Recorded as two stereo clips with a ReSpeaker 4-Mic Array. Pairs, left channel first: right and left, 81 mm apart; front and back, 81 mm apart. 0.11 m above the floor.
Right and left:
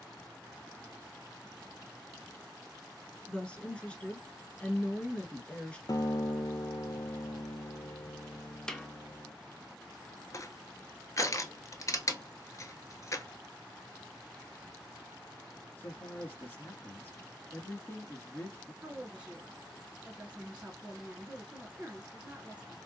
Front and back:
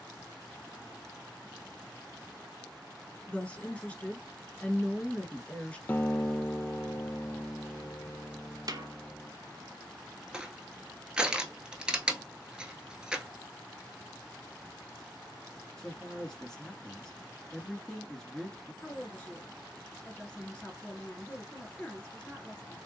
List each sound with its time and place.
3.3 s a woman speaking: 45° right, 1.1 m
5.9 s a guitar: 60° right, 0.6 m
8.7 s a snare drum: 170° right, 0.6 m
10.3 s crushing: 105° right, 0.8 m
15.8 s a man speaking: 70° right, 1.4 m
18.8 s a woman speaking: 50° left, 1.1 m